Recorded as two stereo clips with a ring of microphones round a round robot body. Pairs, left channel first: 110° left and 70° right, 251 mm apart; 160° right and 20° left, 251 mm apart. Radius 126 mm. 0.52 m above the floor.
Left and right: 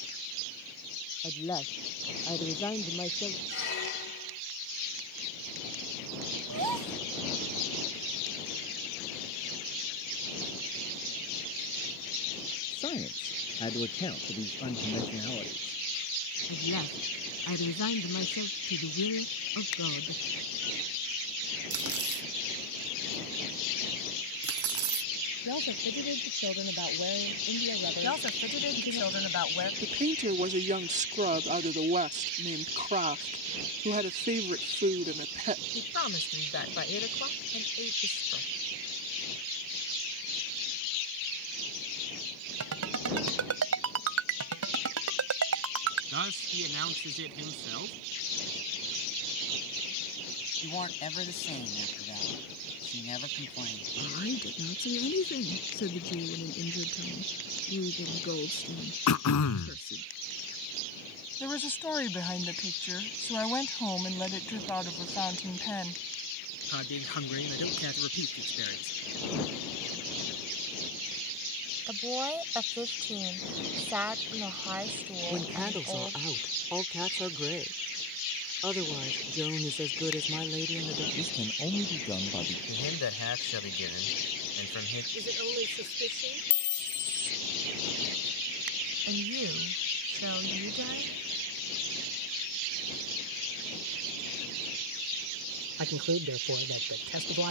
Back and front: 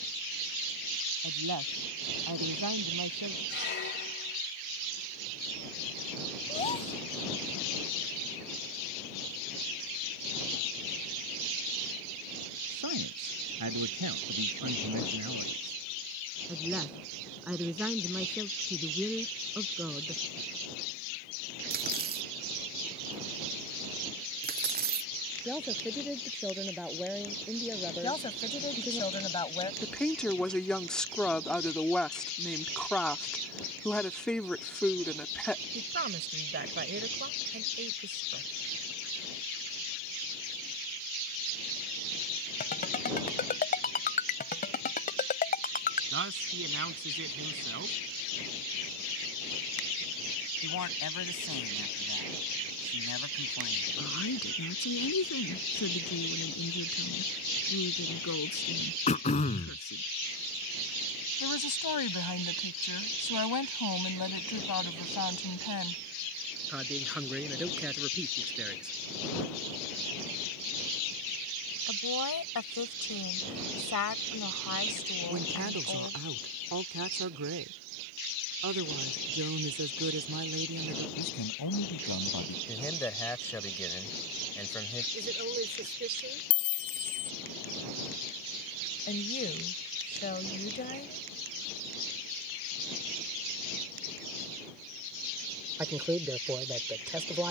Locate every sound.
1.2 s a woman speaking: 35° left
3.5 s a squeak: 155° left
6.5 s a gasp: 90° right
12.7 s a man speaking: 40° left
16.5 s a woman speaking: 110° left
21.7 s cutlery clinking: 35° right
25.4 s a woman speaking: 110° left
28.0 s a woman speaking: 130° left
29.8 s a woman speaking: 75° right
35.7 s a woman speaking: 70° left
42.6 s a ringtone: 100° right
46.1 s a man speaking: 20° right
50.6 s a man speaking: straight behind
54.0 s a woman speaking: 165° left
59.1 s throat clearing: 135° left
61.4 s a woman speaking: 165° right
66.7 s a man speaking: 110° left
71.9 s a woman speaking: 150° right
75.3 s a woman speaking: 20° left
81.2 s a man speaking: 165° right
82.7 s a man speaking: 120° left
85.1 s a woman speaking: 25° right
86.5 s a chime: 160° left
89.1 s a woman speaking: 100° right
95.8 s a man speaking: 60° right